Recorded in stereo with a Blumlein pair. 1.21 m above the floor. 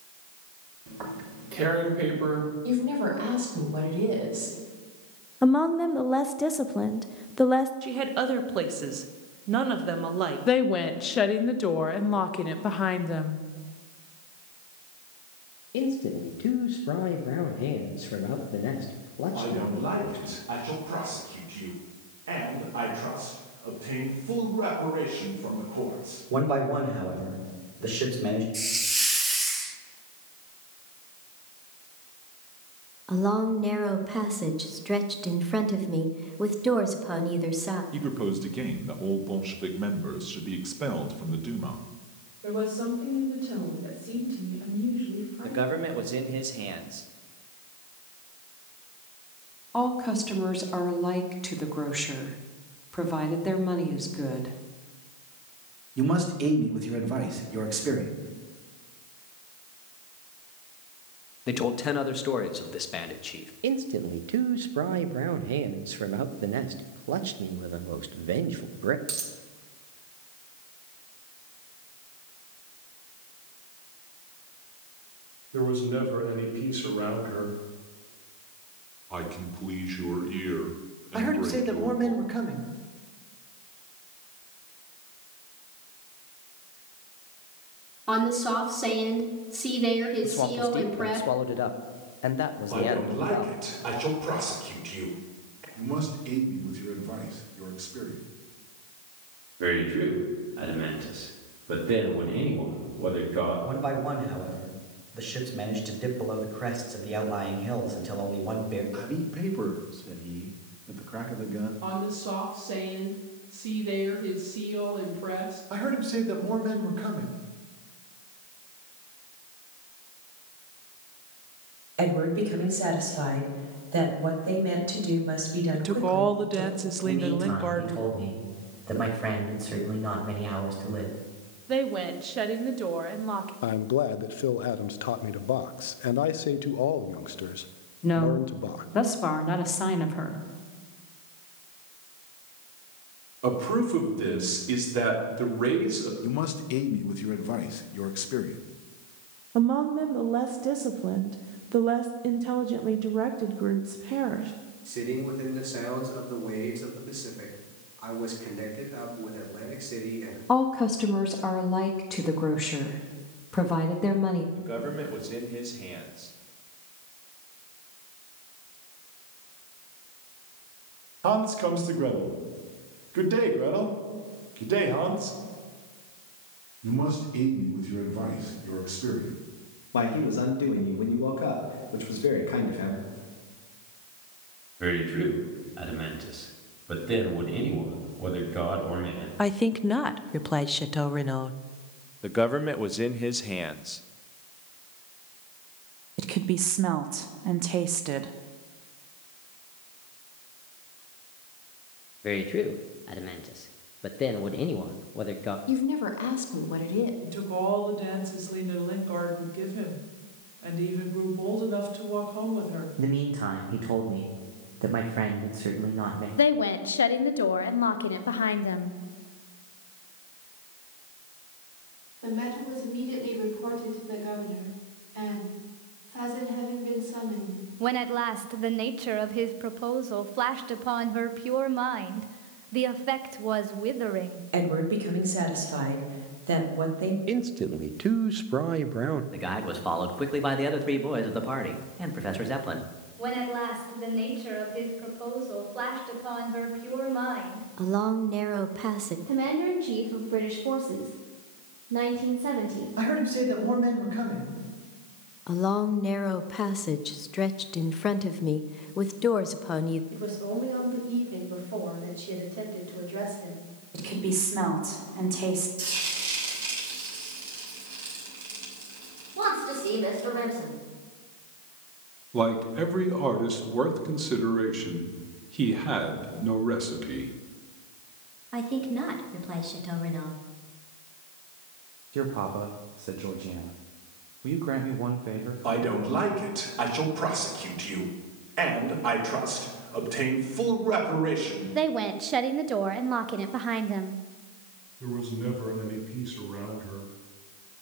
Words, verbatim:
Carrying paper. You've never asked me what it is. Among them, the less disciplined, the less... She had other places, none of them alike. They went, shutting the door and locking it behind them. Instantly, two spry brown hands from out the nest clutched. I don't like it. I shall prosecute you. And, I trust, obtain full reparation from the courts. One by one, however, the ships managed... A long, narrow passage stretched in front of me, with doors upon either side. He proposed again that all Bolshevik members should be expelled from the Duma. There was something in the tone that seemed to me unusually frightening. The government was in his hands. All customers are alike to the grocer, provided their money is good. You must aid me with your advice, your experience. They told ten other stories of this bandit chief. Instantly, two spry brown hands from out the nest clutched me with a most vengeful grip. There was never any peace around her. I can please your ear. I heard him say that more men were coming. On the soft sand, see there his seal and breath. Swallowed it up, and that was the end. I don't like it. I shall prosecute you. You must aid me with your advice, your experience. Very true, Adamantus. But then when anyone, whether God... One by one, however, the ships managed to dip below the crests of the outlying hills until only one bare... I need paper, said he, at the crack of the gun. On the soft sand, see there his seal and breast. I heard him say that more men were coming. Edward, becoming satisfied that what they meant to do must be done quickly. Took all the dances Lena Lingard told me that my friend had certainly not many hours to live. They went, shutting the door and locking. I'm glad that Phil Adams taught me to box, and I say to all youngsters, no, learn to box. Thus far, not a sign of her. A proof of this is that the rays of... You must aid me with your advice, your experience. Among them, the less disciplined, the less intelligently directed groups perished. Sitting within the sounds of the waves of the Pacific, I was connected up with Atlantic City and... All customers are alike to the grocer, provided their money... The government was in his hands. Hans comes to Gretel. Good day, Gretel. Good day, Hans. You must aid me with your advice, your experience. Why, he was undoing you when you woke up, which was very kind of him. Very true, Adamantus. But then would anyone, whether God or man... I think not, replied Chateau Renaud. The government was in his hands. It could be smelt and tasted. Very true, Adamantus. But then would anyone, whether God... You've never asked me what it is. He took all the dances Lena Lingard would give him, and even grew bold enough to walk home with her. In the meantime, he told me that my friend had certainly not been... They went, shutting the door and locking it behind them. The matter was immediately reported to the governor, and, Fazen having been summoned... When at last the nature of his proposal flashed upon her pure mind, the effect was withering. Edward, becoming satisfied that what they... Instantly, two spry brown... The guide was followed quickly by the other three boys of the party, and Professor Zeppelin. When at last the nature of his proposal flashed upon her pure mind... A long, narrow passage. Commander-in-Chief of British Forces, nineteen seventy. I heard him say that more men were coming. A long, narrow passage stretched in front of me, with doors upon either. It was only on the evening before that she had attempted to address him. It could be smelt and tasted. Wants to see Mister Benson. Like every artist worth consideration, he had no recipe. I think not, replied Chateau Renaud. Dear Papa, said Georgiana, will you grant me one favor? I don't like it. I shall prosecute you. And, I trust, obtain full reparation. They went, shutting the door and locking it behind them. There was never any peace around her.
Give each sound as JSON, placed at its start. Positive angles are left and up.
{"t": 0.9, "sound": "tearing paper", "azimuth_deg": -45, "distance_m": 3.5}
{"t": 2.6, "sound": "a woman speaking", "azimuth_deg": -65, "distance_m": 5.0}
{"t": 5.4, "sound": "a woman speaking", "azimuth_deg": 5, "distance_m": 0.6}
{"t": 7.8, "sound": "a woman speaking", "azimuth_deg": -35, "distance_m": 1.3}
{"t": 10.5, "sound": "a woman speaking", "azimuth_deg": 25, "distance_m": 1.0}
{"t": 15.7, "sound": "a man speaking", "azimuth_deg": 55, "distance_m": 0.9}
{"t": 19.3, "sound": "a man speaking", "azimuth_deg": -65, "distance_m": 1.9}
{"t": 26.3, "sound": "a man speaking", "azimuth_deg": -50, "distance_m": 4.5}
{"t": 28.5, "sound": "a hiss", "azimuth_deg": -5, "distance_m": 1.1}
{"t": 33.1, "sound": "a woman speaking", "azimuth_deg": -10, "distance_m": 1.5}
{"t": 37.9, "sound": "a man speaking", "azimuth_deg": -20, "distance_m": 1.7}
{"t": 42.4, "sound": "a woman speaking", "azimuth_deg": -65, "distance_m": 5.0}
{"t": 45.4, "sound": "a man speaking", "azimuth_deg": -55, "distance_m": 1.3}
{"t": 49.7, "sound": "a woman speaking", "azimuth_deg": 0, "distance_m": 1.8}
{"t": 56.0, "sound": "a man speaking", "azimuth_deg": -30, "distance_m": 2.5}
{"t": 61.5, "sound": "a man speaking", "azimuth_deg": 30, "distance_m": 1.2}
{"t": 63.6, "sound": "a man speaking", "azimuth_deg": -60, "distance_m": 0.8}
{"t": 69.1, "sound": "a dropped coin", "azimuth_deg": -40, "distance_m": 2.0}
{"t": 75.5, "sound": "a man speaking", "azimuth_deg": -70, "distance_m": 3.5}
{"t": 79.1, "sound": "a man speaking", "azimuth_deg": -15, "distance_m": 2.5}
{"t": 81.1, "sound": "a man speaking", "azimuth_deg": -10, "distance_m": 2.5}
{"t": 88.1, "sound": "a woman speaking", "azimuth_deg": -10, "distance_m": 2.5}
{"t": 90.2, "sound": "a man speaking", "azimuth_deg": 55, "distance_m": 0.8}
{"t": 92.7, "sound": "a man speaking", "azimuth_deg": -30, "distance_m": 4.5}
{"t": 95.8, "sound": "a man speaking", "azimuth_deg": -40, "distance_m": 3.5}
{"t": 99.6, "sound": "a man speaking", "azimuth_deg": -55, "distance_m": 2.5}
{"t": 103.6, "sound": "a man speaking", "azimuth_deg": -20, "distance_m": 3.5}
{"t": 108.9, "sound": "a man speaking", "azimuth_deg": -25, "distance_m": 2.5}
{"t": 111.8, "sound": "a woman speaking", "azimuth_deg": -55, "distance_m": 1.6}
{"t": 115.7, "sound": "a man speaking", "azimuth_deg": -40, "distance_m": 3.0}
{"t": 122.0, "sound": "a woman speaking", "azimuth_deg": -65, "distance_m": 5.0}
{"t": 125.7, "sound": "a woman speaking", "azimuth_deg": -25, "distance_m": 1.0}
{"t": 127.0, "sound": "a man speaking", "azimuth_deg": -15, "distance_m": 3.0}
{"t": 131.7, "sound": "a woman speaking", "azimuth_deg": -30, "distance_m": 1.3}
{"t": 133.6, "sound": "a man speaking", "azimuth_deg": 60, "distance_m": 0.5}
{"t": 138.0, "sound": "a woman speaking", "azimuth_deg": 30, "distance_m": 1.5}
{"t": 143.4, "sound": "a man speaking", "azimuth_deg": -55, "distance_m": 3.0}
{"t": 146.2, "sound": "a man speaking", "azimuth_deg": 50, "distance_m": 1.0}
{"t": 149.6, "sound": "a woman speaking", "azimuth_deg": -40, "distance_m": 0.7}
{"t": 154.8, "sound": "a man speaking", "azimuth_deg": -50, "distance_m": 3.5}
{"t": 160.5, "sound": "a woman speaking", "azimuth_deg": 15, "distance_m": 1.4}
{"t": 164.5, "sound": "a man speaking", "azimuth_deg": -35, "distance_m": 3.0}
{"t": 171.2, "sound": "a man speaking", "azimuth_deg": -55, "distance_m": 1.9}
{"t": 176.8, "sound": "a man speaking", "azimuth_deg": -60, "distance_m": 2.5}
{"t": 179.9, "sound": "a man speaking", "azimuth_deg": 65, "distance_m": 1.2}
{"t": 184.8, "sound": "a man speaking", "azimuth_deg": -15, "distance_m": 3.0}
{"t": 189.4, "sound": "a woman speaking", "azimuth_deg": 10, "distance_m": 0.6}
{"t": 192.2, "sound": "a man speaking", "azimuth_deg": 5, "distance_m": 0.6}
{"t": 196.2, "sound": "a woman speaking", "azimuth_deg": -40, "distance_m": 0.6}
{"t": 202.2, "sound": "a man speaking", "azimuth_deg": 25, "distance_m": 0.8}
{"t": 205.7, "sound": "a woman speaking", "azimuth_deg": 60, "distance_m": 1.2}
{"t": 207.2, "sound": "a woman speaking", "azimuth_deg": -60, "distance_m": 2.0}
{"t": 213.0, "sound": "a man speaking", "azimuth_deg": -60, "distance_m": 1.0}
{"t": 216.4, "sound": "a woman speaking", "azimuth_deg": 70, "distance_m": 0.6}
{"t": 222.2, "sound": "a woman speaking", "azimuth_deg": -70, "distance_m": 4.5}
{"t": 227.8, "sound": "a woman speaking", "azimuth_deg": -45, "distance_m": 0.7}
{"t": 234.5, "sound": "a woman speaking", "azimuth_deg": -60, "distance_m": 1.7}
{"t": 237.3, "sound": "a man speaking", "azimuth_deg": -25, "distance_m": 0.8}
{"t": 239.3, "sound": "a man speaking", "azimuth_deg": -5, "distance_m": 1.6}
{"t": 243.2, "sound": "a woman speaking", "azimuth_deg": -25, "distance_m": 4.0}
{"t": 247.8, "sound": "a woman speaking", "azimuth_deg": -35, "distance_m": 0.9}
{"t": 249.3, "sound": "a woman speaking", "azimuth_deg": -60, "distance_m": 1.2}
{"t": 253.0, "sound": "a man speaking", "azimuth_deg": -70, "distance_m": 3.0}
{"t": 255.5, "sound": "a woman speaking", "azimuth_deg": 25, "distance_m": 0.8}
{"t": 260.1, "sound": "a woman speaking", "azimuth_deg": -65, "distance_m": 3.0}
{"t": 263.9, "sound": "a woman speaking", "azimuth_deg": -45, "distance_m": 3.5}
{"t": 265.8, "sound": "frying", "azimuth_deg": -60, "distance_m": 3.0}
{"t": 269.4, "sound": "a woman speaking", "azimuth_deg": -70, "distance_m": 4.5}
{"t": 272.3, "sound": "a man speaking", "azimuth_deg": -25, "distance_m": 1.8}
{"t": 278.5, "sound": "a woman speaking", "azimuth_deg": -20, "distance_m": 2.0}
{"t": 282.1, "sound": "a man speaking", "azimuth_deg": -50, "distance_m": 0.9}
{"t": 285.6, "sound": "a man speaking", "azimuth_deg": -40, "distance_m": 3.5}
{"t": 291.8, "sound": "a woman speaking", "azimuth_deg": -25, "distance_m": 0.8}
{"t": 295.0, "sound": "a man speaking", "azimuth_deg": -15, "distance_m": 3.5}